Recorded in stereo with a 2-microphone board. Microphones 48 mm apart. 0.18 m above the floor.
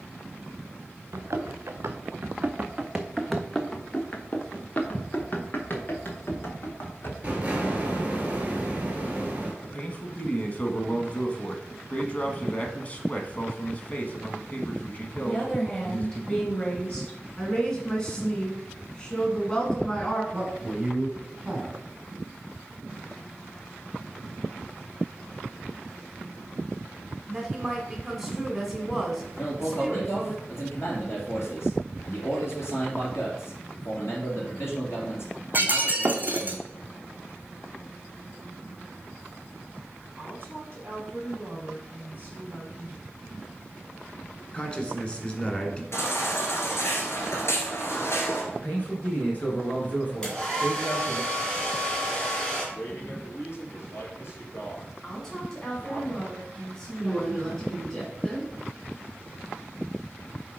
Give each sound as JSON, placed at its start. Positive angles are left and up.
{"t": 1.1, "sound": "running footsteps", "side_deg": -65, "distance_m": 1.2}
{"t": 7.2, "sound": "an explosion", "side_deg": -30, "distance_m": 1.9}
{"t": 9.6, "sound": "a man speaking", "side_deg": 30, "distance_m": 1.2}
{"t": 15.2, "sound": "a woman speaking", "side_deg": 30, "distance_m": 3.0}
{"t": 17.4, "sound": "a woman speaking", "side_deg": 15, "distance_m": 1.6}
{"t": 20.3, "sound": "a man speaking", "side_deg": -20, "distance_m": 1.6}
{"t": 27.3, "sound": "a woman speaking", "side_deg": -5, "distance_m": 1.1}
{"t": 29.4, "sound": "a man speaking", "side_deg": 60, "distance_m": 3.5}
{"t": 35.5, "sound": "breaking glass", "side_deg": -35, "distance_m": 1.0}
{"t": 40.2, "sound": "a woman speaking", "side_deg": -35, "distance_m": 4.0}
{"t": 44.5, "sound": "a man speaking", "side_deg": 20, "distance_m": 1.5}
{"t": 45.9, "sound": "a baby crying", "side_deg": 65, "distance_m": 2.0}
{"t": 48.5, "sound": "a man speaking", "side_deg": 35, "distance_m": 2.0}
{"t": 50.2, "sound": "a hair dryer", "side_deg": 15, "distance_m": 3.0}
{"t": 52.7, "sound": "a man speaking", "side_deg": 55, "distance_m": 3.0}
{"t": 55.0, "sound": "a woman speaking", "side_deg": 10, "distance_m": 1.9}
{"t": 57.0, "sound": "a woman speaking", "side_deg": 5, "distance_m": 2.0}